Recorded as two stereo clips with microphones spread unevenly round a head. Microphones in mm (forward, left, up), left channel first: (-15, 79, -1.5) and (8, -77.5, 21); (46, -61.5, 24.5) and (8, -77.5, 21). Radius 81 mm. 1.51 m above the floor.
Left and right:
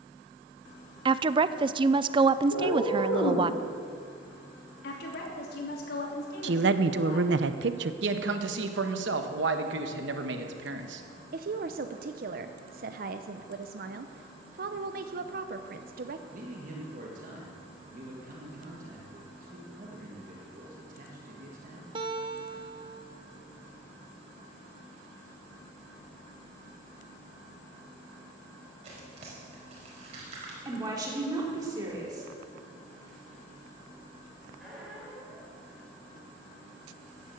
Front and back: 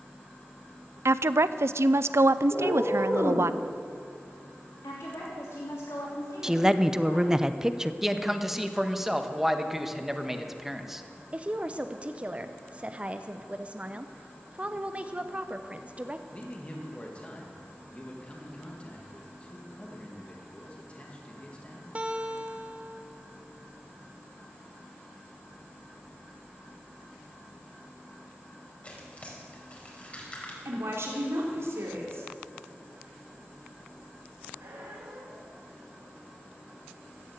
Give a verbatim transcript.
After breakfast, you must go up and stay with her a little while. She led me to a room that had pictures. He had come to see for himself why the goose had never made its appearance. If you are so particular, said Hyacinth with a smile, Father will make you a proper prince directly. Leaving him for a time, you would come in contact with two other individuals attached to his family. And why should he not be serious?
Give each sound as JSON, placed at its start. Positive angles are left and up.
{"t": 1.1, "sound": "a woman speaking", "azimuth_deg": -145, "distance_m": 0.5}
{"t": 2.5, "sound": "a cat meowing", "azimuth_deg": 95, "distance_m": 5.0}
{"t": 4.8, "sound": "a woman speaking", "azimuth_deg": 70, "distance_m": 3.0}
{"t": 6.4, "sound": "a woman speaking", "azimuth_deg": -80, "distance_m": 0.7}
{"t": 8.0, "sound": "a man speaking", "azimuth_deg": -75, "distance_m": 1.4}
{"t": 11.3, "sound": "a woman speaking", "azimuth_deg": -100, "distance_m": 0.6}
{"t": 16.3, "sound": "a man speaking", "azimuth_deg": -40, "distance_m": 2.0}
{"t": 21.9, "sound": "a guitar", "azimuth_deg": -110, "distance_m": 1.0}
{"t": 28.8, "sound": "tearing paper", "azimuth_deg": -30, "distance_m": 4.5}
{"t": 30.6, "sound": "a woman speaking", "azimuth_deg": -150, "distance_m": 3.5}
{"t": 34.6, "sound": "a squeak", "azimuth_deg": -170, "distance_m": 5.0}